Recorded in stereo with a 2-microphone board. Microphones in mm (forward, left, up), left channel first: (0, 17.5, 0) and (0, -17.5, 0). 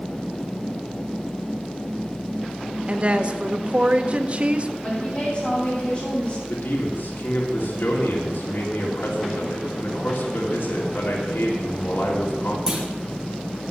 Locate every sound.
2.9 s a woman speaking: 35° right (ahead or behind), 1.0 m
4.8 s a woman speaking: 35° left (ahead or behind), 8 m
6.5 s a man speaking: 80° left, 2.5 m
12.7 s a clunk: 15° right (ahead or behind), 3.5 m